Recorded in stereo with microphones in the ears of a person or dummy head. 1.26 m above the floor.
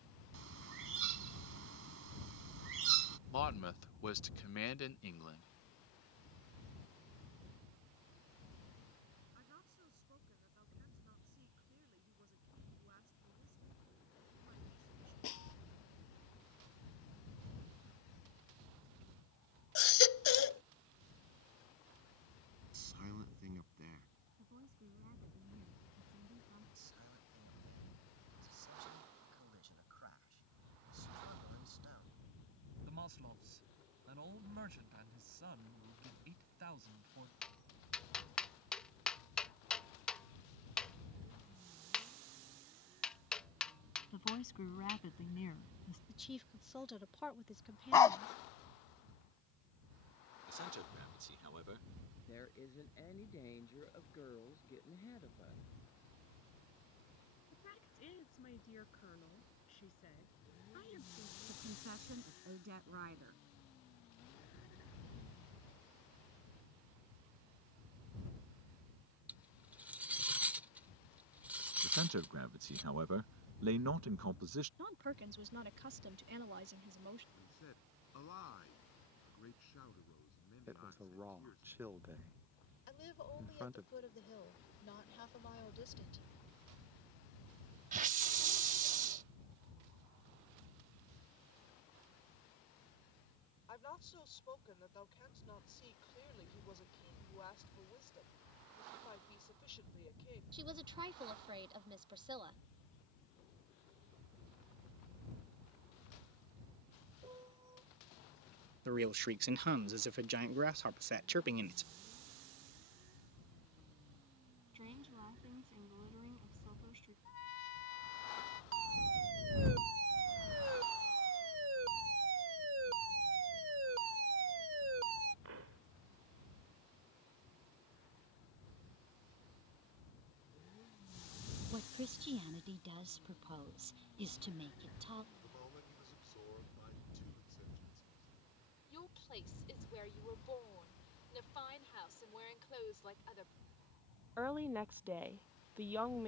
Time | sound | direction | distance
0.3 | a bird | 75° right (ahead or behind) | ?
3.3 | a man speaking | 70° left (ahead or behind) | ?
9.3 | a woman speaking | 50° right (ahead or behind) | ?
15.2 | a snare drum | 85° left | ?
19.8 | a baby crying | 85° left | ?
22.7 | a man speaking | 50° right (ahead or behind) | ?
24.4 | a woman speaking | 50° right (ahead or behind) | ?
26.8 | a man speaking | 85° right | ?
32.9 | a man speaking | 55° right (ahead or behind) | ?
37.4 | tapping | 10° left (ahead or behind) | ?
44.1 | a woman speaking | 45° left (ahead or behind) | ?
46.1 | a woman speaking | 5° right (ahead or behind) | ?
47.9 | a dog barking | 15° left (ahead or behind) | ?
50.5 | a man speaking | 75° right (ahead or behind) | ?
52.3 | a woman speaking | 25° left (ahead or behind) | ?
57.5 | a woman speaking | 45° left (ahead or behind) | ?
61.5 | a woman speaking | 55° right (ahead or behind) | ?
69.3 | cutlery clinking | 5° right (ahead or behind) | ?
71.8 | a man speaking | 85° right | ?
74.8 | a woman speaking | 65° right (ahead or behind) | ?
77.3 | a man speaking | 80° left | ?
80.7 | a man speaking | 5° right (ahead or behind) | ?
82.9 | a woman speaking | 60° left (ahead or behind) | ?
87.9 | a hiss | 45° right (ahead or behind) | ?
93.7 | a woman speaking | 25° left (ahead or behind) | ?
100.5 | a woman speaking | 30° right (ahead or behind) | ?
107.2 | a piano | 20° right (ahead or behind) | ?
108.8 | a man speaking | 55° right (ahead or behind) | ?
114.7 | a woman speaking | 30° right (ahead or behind) | ?
117.2 | a trumpet | 80° left | ?
118.7 | a fire alarm | 70° right (ahead or behind) | ?
125.4 | a pop | 70° right (ahead or behind) | ?
131.7 | a woman speaking | 25° right (ahead or behind) | ?
135.3 | a man speaking | 80° left | ?
138.9 | a woman speaking | 30° left (ahead or behind) | ?
144.4 | a woman speaking | 5° right (ahead or behind) | ?